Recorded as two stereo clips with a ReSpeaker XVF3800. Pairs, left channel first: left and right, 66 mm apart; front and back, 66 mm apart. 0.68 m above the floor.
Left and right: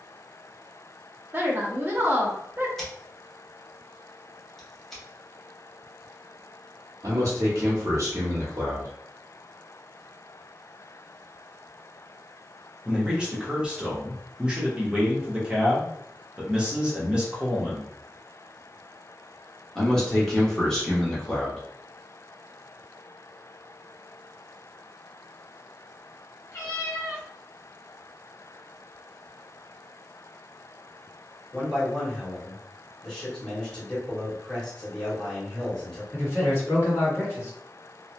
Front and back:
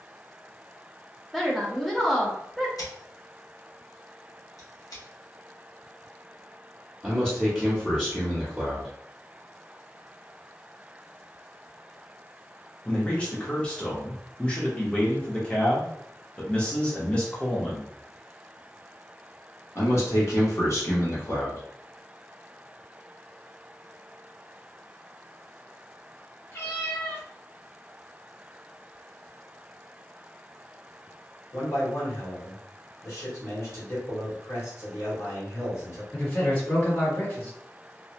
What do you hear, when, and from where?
1.3 s a woman speaking: 90° right, 0.6 m
2.8 s scissors: 5° left, 0.9 m
7.0 s a man speaking: 105° right, 0.9 m
12.8 s a man speaking: 45° right, 0.8 m
19.8 s a man speaking: 10° left, 1.1 m
26.5 s a cat meowing: 50° left, 0.7 m
31.5 s a man speaking: 15° left, 1.5 m
36.1 s a man speaking: 60° left, 1.8 m